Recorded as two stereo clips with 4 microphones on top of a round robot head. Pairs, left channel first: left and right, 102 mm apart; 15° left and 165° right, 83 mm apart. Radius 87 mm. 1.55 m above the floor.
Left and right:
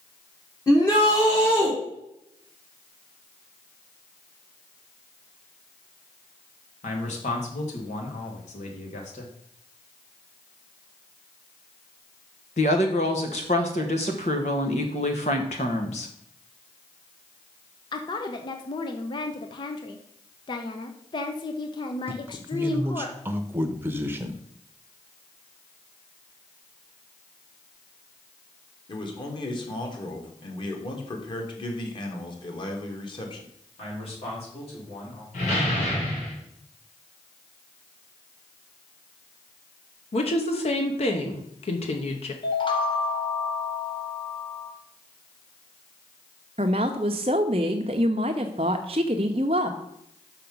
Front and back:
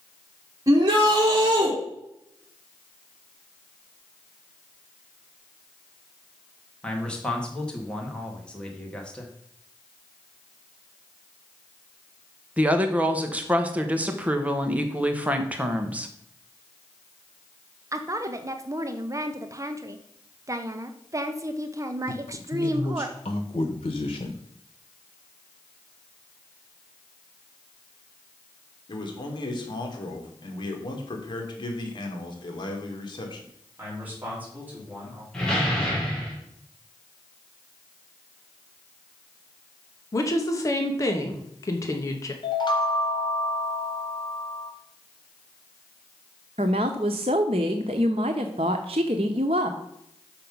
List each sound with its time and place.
0.7 s a shout: 150° left, 1.8 m
6.8 s a man speaking: 95° left, 1.9 m
12.6 s a woman speaking: 120° left, 1.0 m
17.9 s a woman speaking: 140° left, 0.7 m
22.1 s a man speaking: 20° right, 0.8 m
28.9 s a man speaking: 45° left, 1.9 m
33.8 s a man speaking: 125° left, 4.5 m
35.3 s a door slam: 95° left, 3 m
40.1 s a woman speaking: 65° left, 1.1 m
42.4 s a chime: 45° left, 0.9 m
46.6 s a woman speaking: 135° right, 0.7 m